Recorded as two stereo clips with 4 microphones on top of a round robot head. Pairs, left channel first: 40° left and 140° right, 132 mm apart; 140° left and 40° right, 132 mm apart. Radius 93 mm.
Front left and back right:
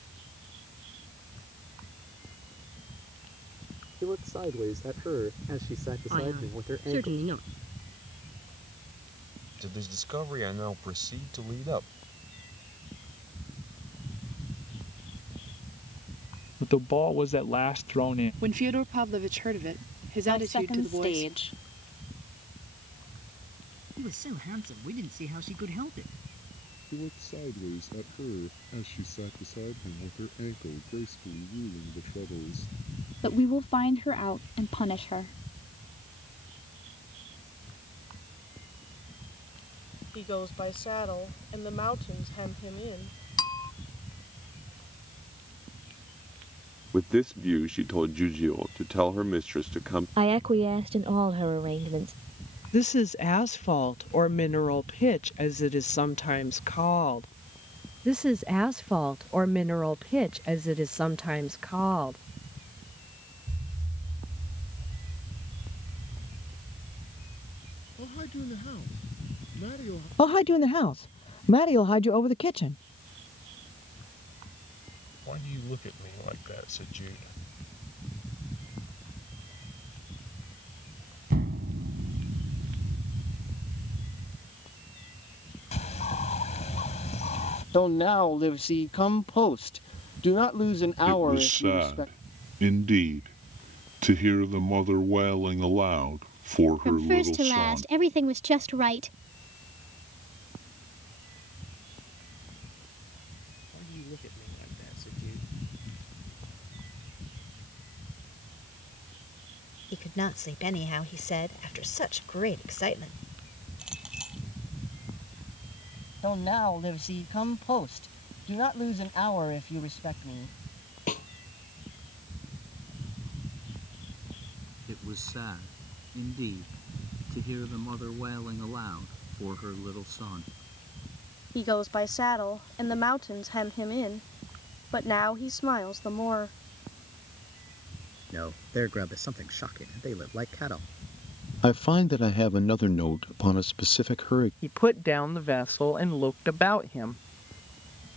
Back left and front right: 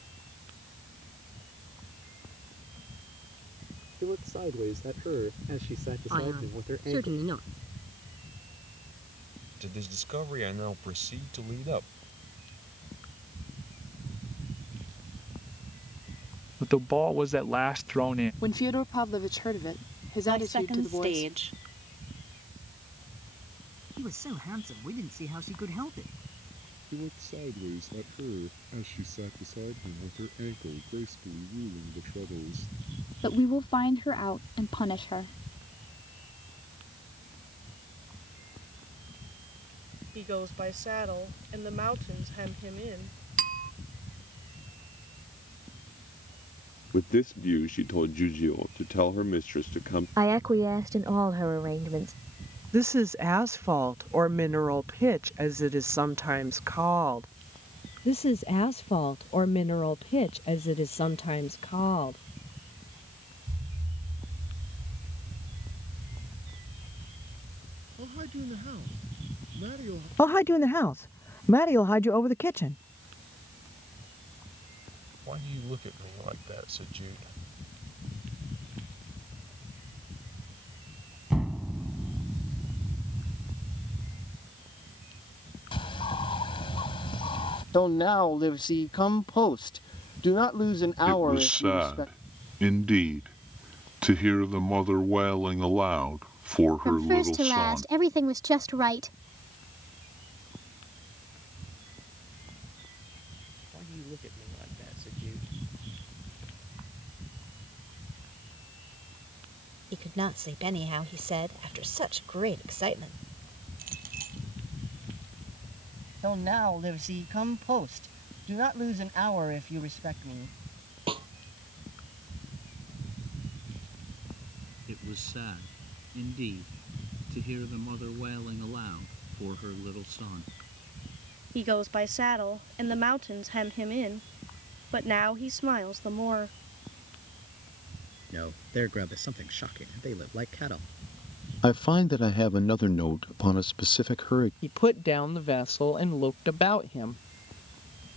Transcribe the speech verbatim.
He looked sideways at her as she sat beside Ion him with her ankle. Certainly not. To this discovery I now proceed to lead up. But the ball was at last thrown in. When Fyodor Pavlovich heard of it, his My attitude second to the boys... stage. He was so handsome, we didn't see how she could help it. He looked sideways at her as she sat beside him with her ankle gracefully ruling the treadles. But we will find her out and punish her. He goes by saddle, and the mountains hem him in. With this view, she told Giugio to tell her mistress to come. I acquiesced in all her arrangements. This is asphalt, or mineral pitch, as it is sometimes called. This is asphalt, or mineral pitch, as it is sometimes called. I'll hide you in the house. Maddie will... I'll hide you in the house. Maddie will hide you over the kitchen. Why do you look at me like that? Said Jude. So now, Livesey, come post. Do not lose an hour. It was if you sad, respect... indeed, to hear the mother wailing aloud for her little son. From first to last, everything was just right. Why do you look at me like that, said Jude? He could not sleep anyhow, he said, after such great excitement. So now, Livesey, come post. Do not lose an hour if you respect me. It was sad, indeed, to hear the mother wailing aloud for her little son. He goes by saddle, and the mountains hem him in, but now he smiles the more. No, their grub is something shocking. They live like cattle. I find that I have another note upon a specific hurricane. He put down the vessel and looked about him.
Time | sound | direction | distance
4.0 | a man speaking | 75° right | ?
6.1 | a man speaking | 100° right | ?
9.6 | a man speaking | 80° right | ?
16.6 | a man speaking | 45° left | ?
18.4 | a woman speaking | 160° right | ?
20.3 | a woman speaking | 5° right | ?
24.0 | a man speaking | 110° right | ?
26.9 | a man speaking | 5° right | ?
33.2 | a woman speaking | 85° left | ?
40.1 | a woman speaking | 10° right | ?
43.4 | a bell | 20° right | ?
46.9 | a man speaking | 135° left | ?
50.2 | a woman speaking | 105° right | ?
52.7 | a woman speaking | 25° left | ?
58.0 | a woman speaking | 140° left | ?
63.5 | an explosion | 95° right | ?
68.0 | a man speaking | straight ahead | ?
70.2 | a man speaking | 70° left | ?
75.3 | a man speaking | 5° left | ?
81.3 | an explosion | 130° right | ?
85.7 | a bird | 85° left | ?
87.7 | a man speaking | 85° left | ?
91.1 | a man speaking | 125° right | ?
96.8 | a woman speaking | 105° right | ?
103.7 | a man speaking | 40° left | ?
109.9 | a woman speaking | 5° left | ?
113.8 | a clink | 55° right | ?
116.2 | a man speaking | 5° right | ?
121.1 | a snare drum | 10° left | ?
124.9 | a man speaking | 70° right | ?
131.6 | a woman speaking | 20° right | ?
138.3 | a man speaking | 70° right | ?
141.6 | a man speaking | 85° left | ?
144.6 | a woman speaking | 115° left | ?